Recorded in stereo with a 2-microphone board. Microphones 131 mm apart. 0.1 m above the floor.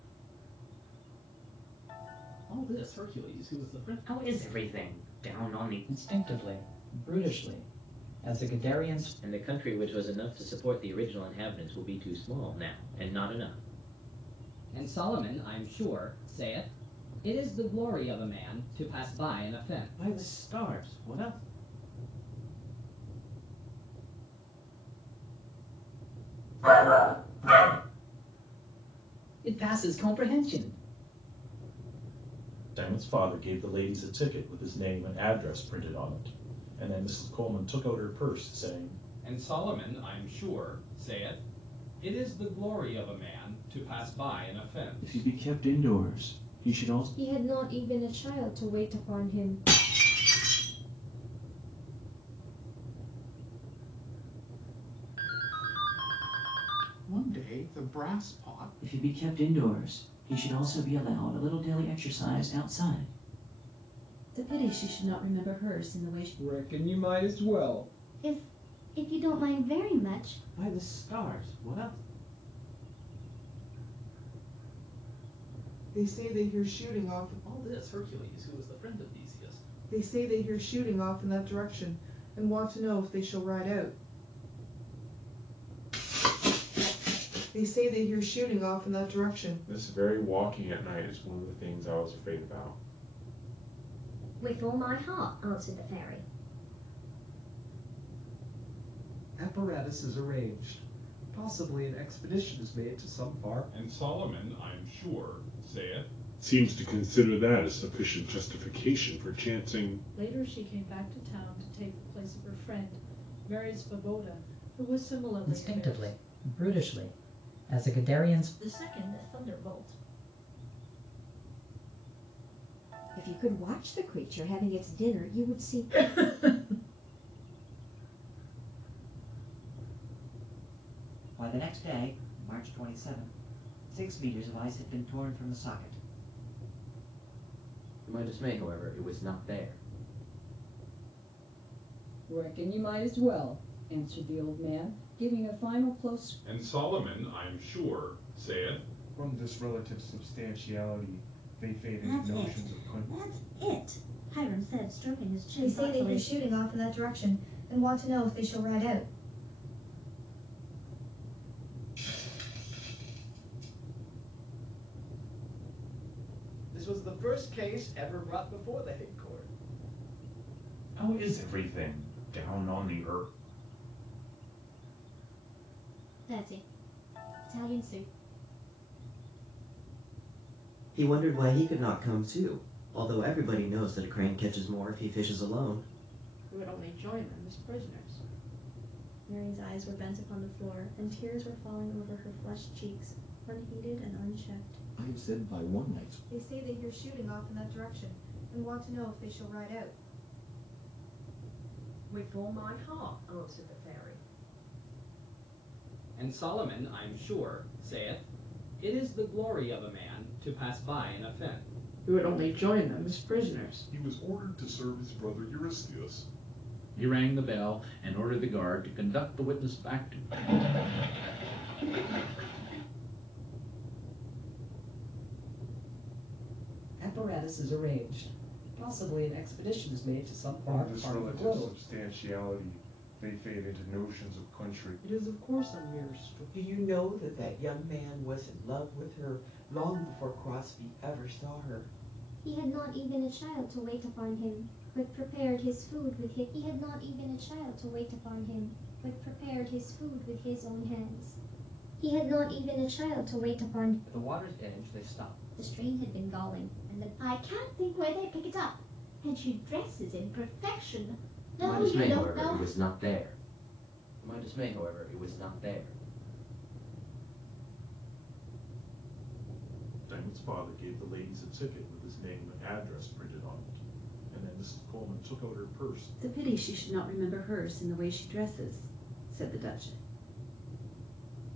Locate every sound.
2.5 s a man speaking: 30° left (ahead or behind), 1.5 m
4.1 s a man speaking: 5° left (ahead or behind), 1.6 m
5.9 s a man speaking: 15° left (ahead or behind), 2 m
9.2 s a man speaking: 10° right (ahead or behind), 1.4 m
14.7 s a man speaking: 40° left (ahead or behind), 2.5 m
20.0 s a man speaking: 25° left (ahead or behind), 1.7 m
26.6 s a shout: 5° left (ahead or behind), 1.3 m
29.4 s a man speaking: centre (ahead or behind), 2.5 m
32.8 s a man speaking: 40° right (ahead or behind), 1.6 m
39.2 s a man speaking: 5° right (ahead or behind), 2.5 m
45.0 s a man speaking: 35° left (ahead or behind), 2.5 m
47.2 s a woman speaking: 35° left (ahead or behind), 1.9 m
49.7 s dishes clattering: 15° left (ahead or behind), 1.9 m
55.2 s a ringtone: 30° right (ahead or behind), 0.8 m
57.1 s a woman speaking: 5° left (ahead or behind), 1.1 m
58.8 s a man speaking: 5° left (ahead or behind), 2 m
64.3 s a woman speaking: 40° right (ahead or behind), 2 m
66.4 s a woman speaking: 35° left (ahead or behind), 2.5 m
68.2 s a woman speaking: 20° right (ahead or behind), 1.2 m
70.6 s a man speaking: 30° left (ahead or behind), 2.5 m
75.9 s a woman speaking: 15° left (ahead or behind), 2.5 m
77.5 s a man speaking: 10° left (ahead or behind), 1.6 m
79.9 s a woman speaking: 10° right (ahead or behind), 1.2 m
85.9 s running footsteps: 5° right (ahead or behind), 1.2 m; by 87.4 s 20° left (ahead or behind), 1.8 m
87.5 s a woman speaking: 10° left (ahead or behind), 2 m
89.7 s a man speaking: 15° left (ahead or behind), 2 m
94.4 s a man speaking: 30° right (ahead or behind), 1.3 m
99.4 s a man speaking: 20° right (ahead or behind), 1.1 m
103.7 s a man speaking: 50° right (ahead or behind), 1.7 m
106.4 s a man speaking: 30° left (ahead or behind), 2.5 m
110.2 s a woman speaking: 10° left (ahead or behind), 1.9 m
115.5 s a man speaking: centre (ahead or behind), 1.3 m
118.6 s a woman speaking: 25° right (ahead or behind), 2.0 m
123.2 s a woman speaking: 35° left (ahead or behind), 2.5 m
125.9 s a giggle: 20° left (ahead or behind), 1.1 m
131.4 s a man speaking: 30° left (ahead or behind), 2 m
138.1 s a man speaking: 15° right (ahead or behind), 1.2 m
142.3 s a woman speaking: 40° right (ahead or behind), 1.5 m
146.4 s a man speaking: 20° right (ahead or behind), 1.4 m
149.2 s a man speaking: 5° right (ahead or behind), 2.5 m
152.0 s a woman speaking: 25° right (ahead or behind), 1.2 m
155.6 s a woman speaking: 30° right (ahead or behind), 2 m
162.0 s a hiss: 25° right (ahead or behind), 1.7 m
166.7 s a man speaking: 5° left (ahead or behind), 1.6 m
171.0 s a man speaking: 25° right (ahead or behind), 1.8 m
176.3 s a woman speaking: 35° left (ahead or behind), 2 m
181.0 s a man speaking: 25° right (ahead or behind), 1.1 m
186.5 s a woman speaking: 25° left (ahead or behind), 3 m
189.3 s a woman speaking: 10° left (ahead or behind), 1.8 m
195.0 s a man speaking: 30° left (ahead or behind), 2 m
196.3 s a woman speaking: 10° right (ahead or behind), 1.4 m
202.1 s a man speaking: 25° right (ahead or behind), 1.3 m
206.2 s a man speaking: 20° right (ahead or behind), 1.4 m
212.1 s a woman speaking: 20° right (ahead or behind), 1.2 m
213.9 s a man speaking: 15° left (ahead or behind), 1.7 m
217.0 s a man speaking: 5° left (ahead or behind), 1.3 m
220.3 s a splash: centre (ahead or behind), 2 m
227.0 s a man speaking: 40° right (ahead or behind), 1.7 m
230.7 s a man speaking: 15° right (ahead or behind), 1.8 m
235.0 s a woman speaking: 10° left (ahead or behind), 1.1 m
236.5 s a woman speaking: 20° left (ahead or behind), 2.5 m
242.4 s a woman speaking: 20° left (ahead or behind), 1.2 m
246.5 s a woman speaking: 10° left (ahead or behind), 3 m
252.0 s a woman speaking: centre (ahead or behind), 1.6 m
254.1 s a man speaking: 25° left (ahead or behind), 2 m
255.6 s a woman speaking: 30° right (ahead or behind), 1.2 m
257.2 s a woman speaking: 20° right (ahead or behind), 1.2 m
261.6 s a man speaking: 20° left (ahead or behind), 1.7 m
264.2 s a man speaking: 10° right (ahead or behind), 2 m
270.1 s a man speaking: 25° right (ahead or behind), 1.6 m
276.2 s a woman speaking: 10° right (ahead or behind), 1.6 m